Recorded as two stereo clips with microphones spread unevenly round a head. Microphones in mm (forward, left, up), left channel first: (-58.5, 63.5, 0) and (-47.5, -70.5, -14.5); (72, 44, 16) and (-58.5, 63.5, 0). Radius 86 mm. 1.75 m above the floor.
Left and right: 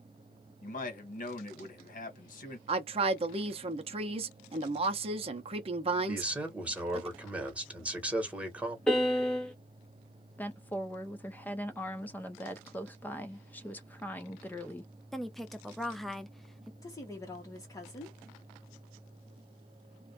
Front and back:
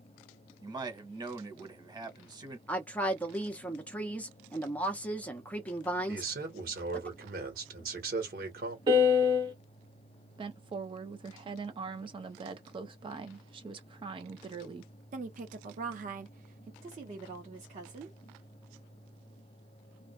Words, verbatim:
You might have known it would have happened soon. I've tried the leaves from the trees and the mosses and creeping vines. The ascent was, however, commenced and successfully accomplished. Bent forward with her head and arms on the bed close by. She was crying bitterly. Then he picked up a rawhide. Does he leave it all to his cousin?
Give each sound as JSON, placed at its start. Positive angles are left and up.
{"t": 0.6, "sound": "a man speaking", "azimuth_deg": 115, "distance_m": 1.1}
{"t": 2.7, "sound": "a woman speaking", "azimuth_deg": -75, "distance_m": 0.6}
{"t": 6.1, "sound": "a man speaking", "azimuth_deg": -165, "distance_m": 1.5}
{"t": 8.9, "sound": "a piano", "azimuth_deg": 160, "distance_m": 1.0}
{"t": 10.4, "sound": "a woman speaking", "azimuth_deg": 150, "distance_m": 0.6}
{"t": 15.1, "sound": "a woman speaking", "azimuth_deg": 180, "distance_m": 0.5}
{"t": 16.8, "sound": "a woman speaking", "azimuth_deg": 145, "distance_m": 1.0}